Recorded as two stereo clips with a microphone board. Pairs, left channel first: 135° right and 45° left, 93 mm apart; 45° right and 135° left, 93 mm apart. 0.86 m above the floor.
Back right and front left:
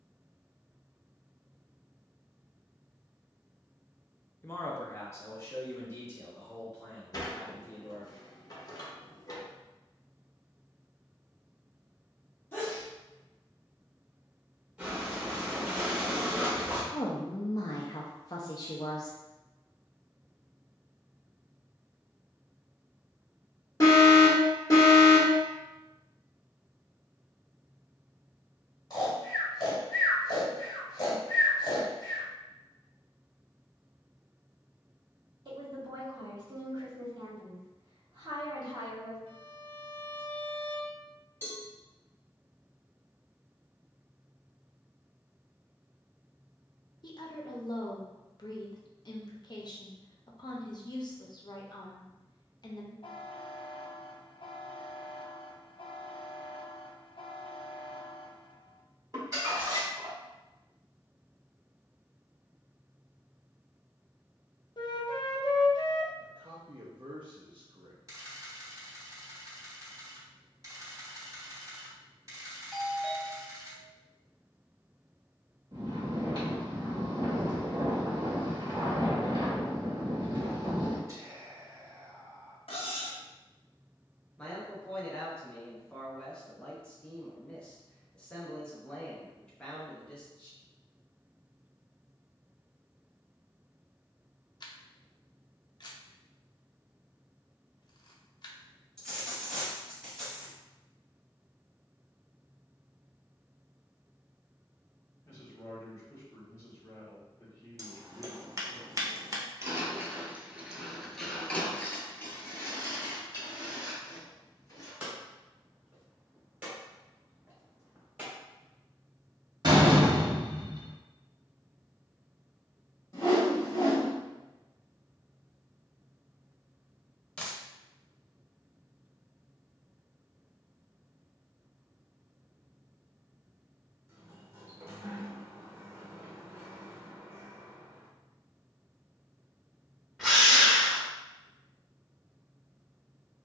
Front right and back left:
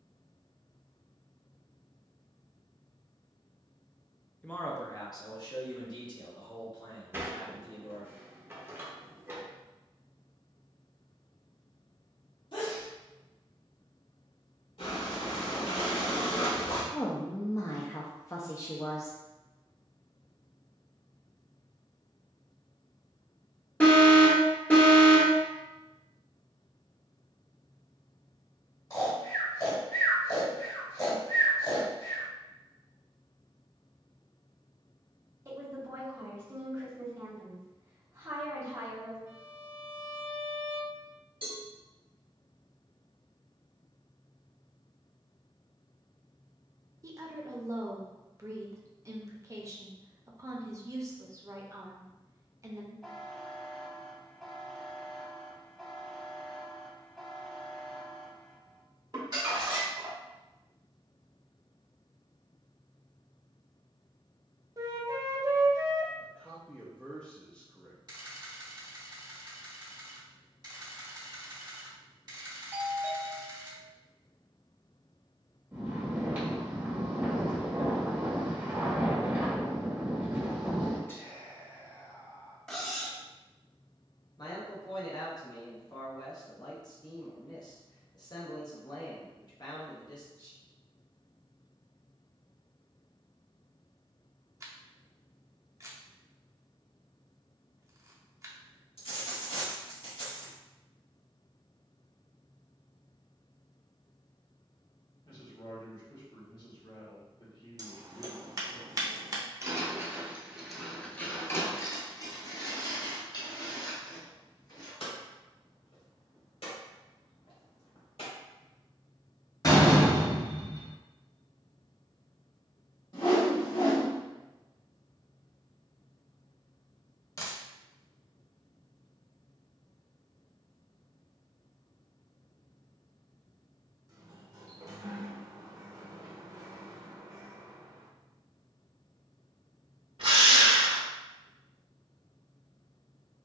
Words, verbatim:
Tomorrow, perhaps, I will show you in detail the whole plan of Captain Theodora. Oh my, how fussy she was. It was the boy choir singing Christmas anthems. Higher and higher rose... He uttered a low, breathed imprecation upon his useless right arm, and the... A copy of verses, correct? My uncle pointed out to me in the far west a light steam or mist, the semblance of land, which bound in the distance. Missus Rogers whispered Missus Rattle that he was big on trouble.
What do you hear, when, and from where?
4.4 s a man speaking: 105° right, 0.5 m; by 8.1 s 70° right, 2.5 m
7.1 s a sliding door: 165° right, 0.8 m
12.5 s a sneeze: 70° right, 1.2 m
14.8 s breathing: 35° right, 1.6 m
16.9 s a woman speaking: 95° right, 0.5 m
23.8 s an alarm: 105° right, 1.8 m
28.9 s snoring: 95° right, 1.3 m
35.5 s a woman speaking: 80° left, 1.7 m
39.3 s a violin: 65° left, 1.1 m
41.4 s a cowbell: 155° left, 1.3 m
47.0 s a woman speaking: 170° right, 0.8 m
53.0 s a buzzer: 130° right, 0.7 m
59.1 s crumpling: 95° left, 1.7 m
64.8 s a flute: 175° right, 0.6 m
66.2 s a man speaking: 35° left, 0.6 m
68.1 s a camera shutter: 95° left, 1.8 m
72.7 s a doorbell: 135° left, 0.7 m
75.7 s snoring: 70° left, 1.4 m
81.1 s whispering: 10° left, 1.3 m
82.7 s cutlery clinking: 125° right, 0.9 m
84.4 s a man speaking: 60° right, 0.9 m
90.4 s whispering: 80° left, 0.8 m
94.6 s a camera shutter: 170° right, 0.6 m
99.0 s a dropped coin: 55° right, 2.0 m
105.2 s a man speaking: 80° right, 1.9 m
107.8 s scissors: 95° left, 0.8 m
109.6 s footsteps: 90° left, 1.1 m; by 114.9 s 85° right, 2.5 m
115.0 s hammering: 30° right, 1.6 m
119.6 s a door slam: 5° left, 1.2 m
123.1 s a whoosh: 80° right, 1.9 m
127.4 s a dropped coin: 70° right, 0.7 m
134.1 s a sliding door: 100° left, 0.7 m
140.2 s a drill: 135° left, 1.5 m